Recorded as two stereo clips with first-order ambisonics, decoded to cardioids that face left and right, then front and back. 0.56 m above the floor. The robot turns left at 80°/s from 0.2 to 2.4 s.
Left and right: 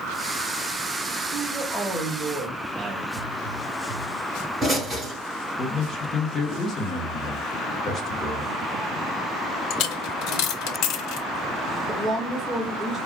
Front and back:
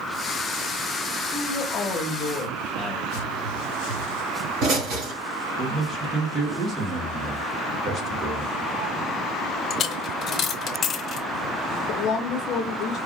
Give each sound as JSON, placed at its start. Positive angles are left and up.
{"t": 1.3, "sound": "a man speaking", "azimuth_deg": 20, "distance_m": 0.9}
{"t": 3.1, "sound": "a pop", "azimuth_deg": -170, "distance_m": 2.5}
{"t": 5.6, "sound": "a man speaking", "azimuth_deg": 135, "distance_m": 1.1}
{"t": 9.7, "sound": "a dropped coin", "azimuth_deg": 60, "distance_m": 0.6}
{"t": 11.9, "sound": "a woman speaking", "azimuth_deg": -20, "distance_m": 1.0}